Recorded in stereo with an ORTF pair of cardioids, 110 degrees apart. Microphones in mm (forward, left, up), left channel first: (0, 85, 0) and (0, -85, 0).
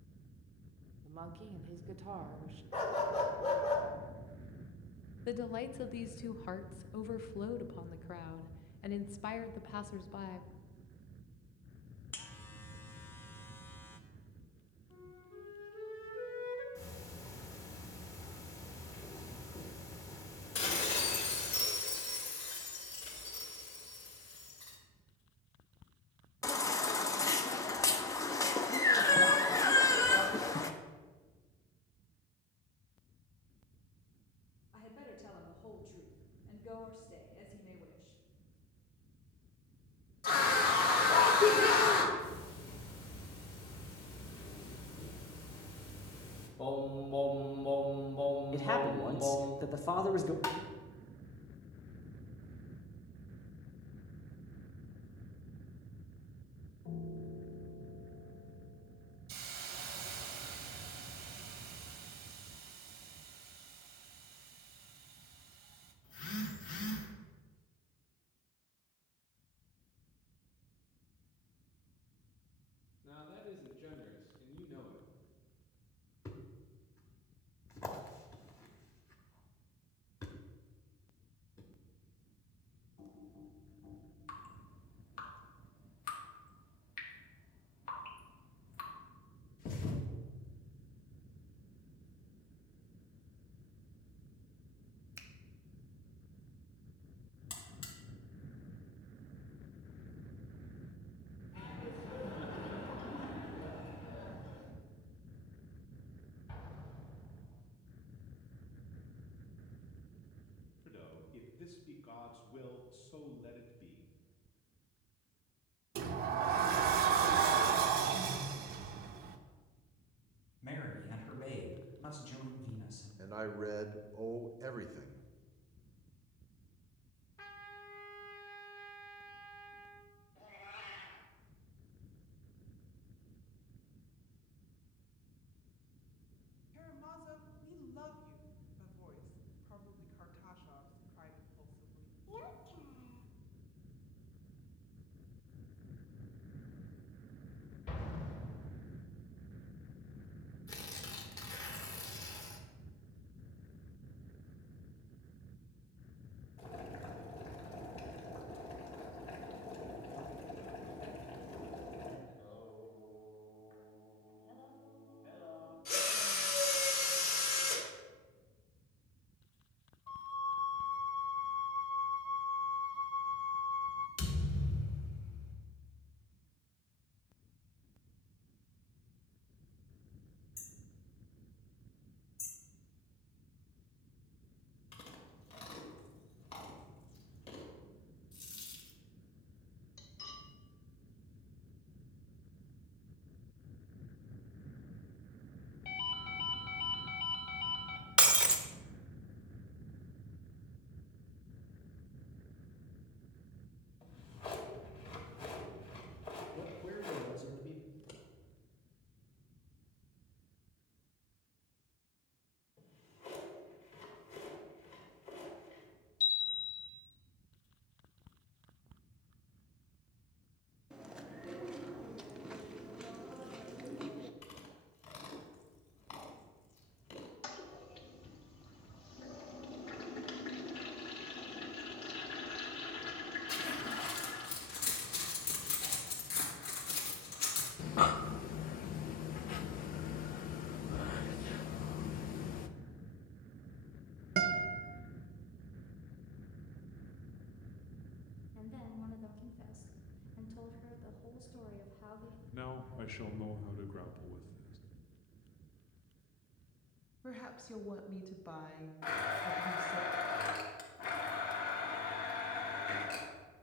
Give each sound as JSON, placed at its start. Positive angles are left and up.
{"t": 1.1, "sound": "a woman speaking", "azimuth_deg": -40, "distance_m": 0.7}
{"t": 2.7, "sound": "a dog barking", "azimuth_deg": 40, "distance_m": 1.8}
{"t": 5.3, "sound": "a woman speaking", "azimuth_deg": 65, "distance_m": 0.6}
{"t": 12.1, "sound": "a buzzer", "azimuth_deg": 15, "distance_m": 0.6}
{"t": 14.9, "sound": "a flute", "azimuth_deg": 30, "distance_m": 2.0}
{"t": 16.8, "sound": "ticking", "azimuth_deg": 20, "distance_m": 1.1}
{"t": 20.6, "sound": "dishes clattering", "azimuth_deg": 40, "distance_m": 2.0}
{"t": 26.4, "sound": "a baby crying", "azimuth_deg": 20, "distance_m": 0.6}
{"t": 34.7, "sound": "a woman speaking", "azimuth_deg": 30, "distance_m": 1.3}
{"t": 40.2, "sound": "a scream", "azimuth_deg": 65, "distance_m": 1.6}
{"t": 42.2, "sound": "ticking", "azimuth_deg": 25, "distance_m": 2.0}
{"t": 46.6, "sound": "singing", "azimuth_deg": 25, "distance_m": 1.6}
{"t": 48.5, "sound": "a man speaking", "azimuth_deg": 20, "distance_m": 1.0}
{"t": 50.4, "sound": "tapping", "azimuth_deg": 20, "distance_m": 0.8}
{"t": 56.9, "sound": "a piano", "azimuth_deg": 60, "distance_m": 1.0}
{"t": 59.3, "sound": "a hiss", "azimuth_deg": -70, "distance_m": 1.0}
{"t": 66.0, "sound": "a phone buzzing", "azimuth_deg": 50, "distance_m": 1.8}
{"t": 73.0, "sound": "a man speaking", "azimuth_deg": 60, "distance_m": 1.5}
{"t": 76.2, "sound": "a thud", "azimuth_deg": 20, "distance_m": 1.2}
{"t": 83.0, "sound": "typing on a keyboard", "azimuth_deg": 45, "distance_m": 2.5}
{"t": 84.3, "sound": "dripping", "azimuth_deg": 55, "distance_m": 1.3}
{"t": 89.6, "sound": "a thud", "azimuth_deg": 60, "distance_m": 1.2}
{"t": 95.2, "sound": "a finger snap", "azimuth_deg": -15, "distance_m": 1.0}
{"t": 97.5, "sound": "a buzzer", "azimuth_deg": 30, "distance_m": 2.0}
{"t": 101.5, "sound": "laughter", "azimuth_deg": 35, "distance_m": 2.5}
{"t": 106.5, "sound": "an explosion", "azimuth_deg": 25, "distance_m": 1.7}
{"t": 110.8, "sound": "a man speaking", "azimuth_deg": 35, "distance_m": 1.1}
{"t": 116.0, "sound": "a sliding door", "azimuth_deg": -65, "distance_m": 0.7}
{"t": 120.6, "sound": "a man speaking", "azimuth_deg": 40, "distance_m": 2.5}
{"t": 123.2, "sound": "a man speaking", "azimuth_deg": -20, "distance_m": 0.8}
{"t": 127.4, "sound": "a trumpet", "azimuth_deg": 20, "distance_m": 1.3}
{"t": 130.3, "sound": "a cat meowing", "azimuth_deg": 45, "distance_m": 2.5}
{"t": 136.7, "sound": "a woman speaking", "azimuth_deg": 60, "distance_m": 1.2}
{"t": 142.3, "sound": "a child speaking", "azimuth_deg": 35, "distance_m": 0.9}
{"t": 147.9, "sound": "an explosion", "azimuth_deg": 45, "distance_m": 2.0}
{"t": 150.7, "sound": "tearing paper", "azimuth_deg": 20, "distance_m": 1.2}
{"t": 156.6, "sound": "boiling", "azimuth_deg": 35, "distance_m": 2.0}
{"t": 162.3, "sound": "singing", "azimuth_deg": 40, "distance_m": 2.5}
{"t": 165.8, "sound": "a drill", "azimuth_deg": 60, "distance_m": 2.5}
{"t": 170.1, "sound": "a flute", "azimuth_deg": 30, "distance_m": 1.2}
{"t": 174.2, "sound": "a thud", "azimuth_deg": 50, "distance_m": 2.0}
{"t": 180.6, "sound": "hammering", "azimuth_deg": 35, "distance_m": 2.5}
{"t": 184.9, "sound": "chewing", "azimuth_deg": 35, "distance_m": 2.0}
{"t": 188.3, "sound": "a dropped coin", "azimuth_deg": 25, "distance_m": 1.4}
{"t": 190.0, "sound": "cutlery clinking", "azimuth_deg": 20, "distance_m": 1.5}
{"t": 195.8, "sound": "a ringtone", "azimuth_deg": 65, "distance_m": 1.1}
{"t": 198.2, "sound": "breaking glass", "azimuth_deg": -5, "distance_m": 0.8}
{"t": 204.0, "sound": "a drawer", "azimuth_deg": 30, "distance_m": 1.7}
{"t": 206.5, "sound": "a man speaking", "azimuth_deg": 50, "distance_m": 1.7}
{"t": 207.9, "sound": "scissors", "azimuth_deg": 55, "distance_m": 1.8}
{"t": 212.8, "sound": "a drawer", "azimuth_deg": 40, "distance_m": 2.5}
{"t": 216.2, "sound": "a chime", "azimuth_deg": 65, "distance_m": 2.5}
{"t": 220.9, "sound": "chewing", "azimuth_deg": -5, "distance_m": 0.7}
{"t": 224.4, "sound": "chewing", "azimuth_deg": 45, "distance_m": 2.5}
{"t": 227.4, "sound": "a toilet flushing", "azimuth_deg": 35, "distance_m": 1.5}
{"t": 233.5, "sound": "a zipper", "azimuth_deg": 65, "distance_m": 2.0}
{"t": 237.8, "sound": "breathing", "azimuth_deg": 55, "distance_m": 0.5}
{"t": 244.4, "sound": "a guitar", "azimuth_deg": -60, "distance_m": 0.8}
{"t": 248.6, "sound": "a woman speaking", "azimuth_deg": 70, "distance_m": 1.7}
{"t": 252.5, "sound": "a man speaking", "azimuth_deg": 65, "distance_m": 0.8}
{"t": 257.2, "sound": "a woman speaking", "azimuth_deg": 10, "distance_m": 1.3}
{"t": 259.0, "sound": "a blender", "azimuth_deg": 60, "distance_m": 1.4}